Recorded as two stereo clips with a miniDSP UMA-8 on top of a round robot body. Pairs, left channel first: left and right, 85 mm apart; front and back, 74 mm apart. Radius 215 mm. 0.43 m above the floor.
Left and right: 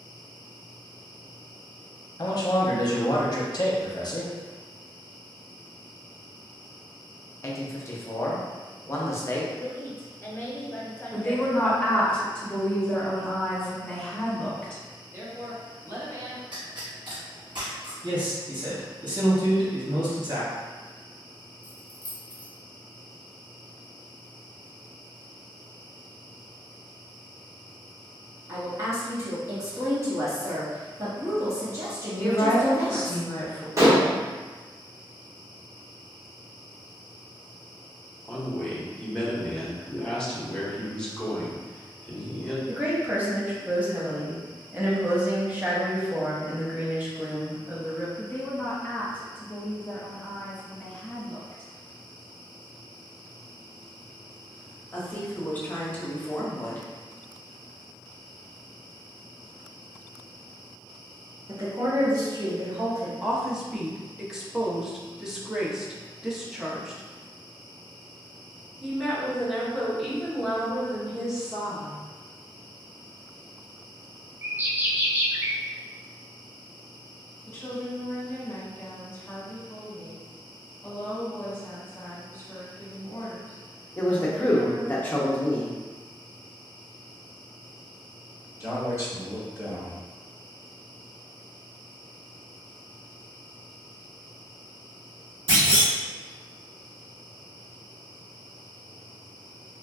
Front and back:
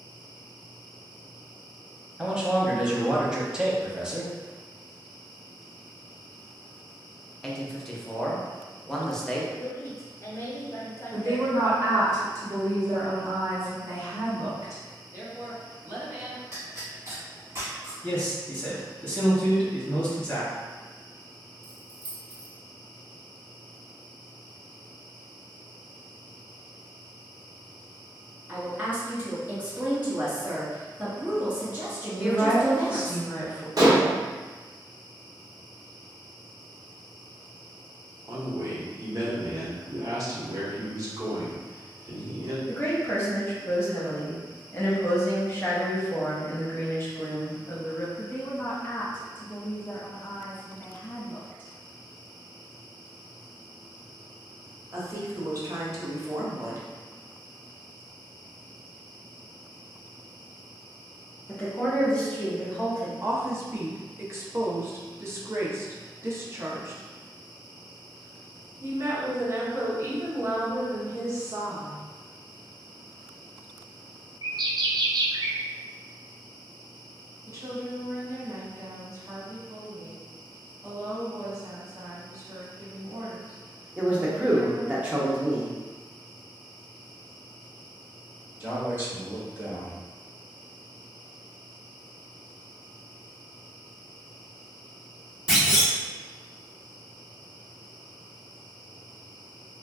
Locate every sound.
2.2 s a man speaking: 105° left, 0.9 m
7.4 s a man speaking: 80° left, 0.9 m
9.6 s a woman speaking: 35° left, 1.0 m
11.1 s a woman speaking: 165° left, 1.3 m
15.1 s a man speaking: 130° right, 1.5 m
16.5 s a pop: 125° right, 0.9 m
18.0 s a man speaking: 75° right, 1.7 m
21.6 s keys jangling: 160° left, 1.1 m
28.5 s a woman speaking: 120° right, 1.4 m
32.2 s a woman speaking: 130° left, 1.2 m
33.8 s dishes clattering: 140° right, 0.9 m
38.3 s a man speaking: 165° left, 1.2 m
42.7 s a woman speaking: 35° right, 1.2 m
48.2 s a woman speaking: 35° left, 1.5 m
54.9 s a woman speaking: 150° left, 1.1 m
61.5 s a woman speaking: 70° right, 1.3 m
63.2 s a woman speaking: 170° right, 0.9 m
68.8 s a woman speaking: 170° right, 1.4 m
74.4 s a bird: 155° right, 0.5 m
77.5 s a woman speaking: 150° left, 1.4 m
84.0 s a man speaking: 135° left, 0.8 m
88.6 s a man speaking: 130° right, 1.7 m
95.5 s a clunk: 100° right, 1.9 m